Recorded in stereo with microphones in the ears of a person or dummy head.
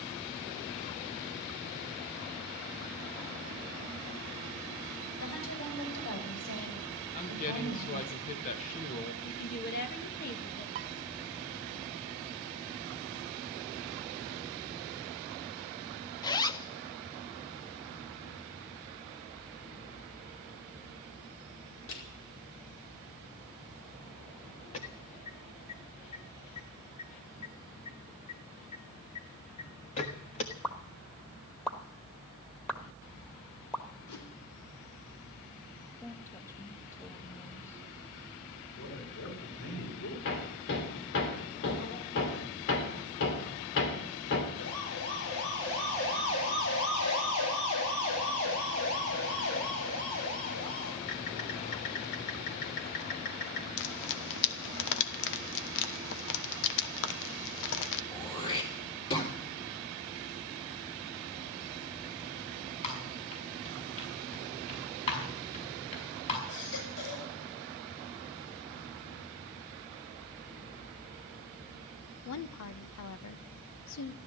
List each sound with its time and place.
5.2 s a woman speaking: 70° left (ahead or behind), 6 m
7.1 s a man speaking: 40° left (ahead or behind), 2.5 m
9.2 s a woman speaking: 50° left (ahead or behind), 2 m
10.8 s dishes clattering: 25° right (ahead or behind), 0.6 m
16.2 s a zipper: 20° left (ahead or behind), 0.5 m
21.9 s crushing: 75° left (ahead or behind), 4.5 m
24.7 s an alarm: 35° left (ahead or behind), 1.5 m
30.6 s a pop: 5° left (ahead or behind), 1.5 m
34.1 s a whoosh: 80° left, 3 m
36.0 s a woman speaking: 15° left (ahead or behind), 2.0 m
38.8 s a man speaking: 65° left (ahead or behind), 6.5 m
40.2 s hammering: 60° left (ahead or behind), 3 m
44.6 s a siren: 85° left, 5.5 m
51.0 s typing on a keyboard: 55° left (ahead or behind), 3.5 m
53.8 s frying: 65° left (ahead or behind), 1.2 m
58.1 s throat clearing: 25° left (ahead or behind), 3.5 m
62.8 s typing on a keyboard: 35° left (ahead or behind), 6 m
66.5 s a baby crying: 65° left (ahead or behind), 5.5 m
72.2 s a woman speaking: 75° left (ahead or behind), 0.9 m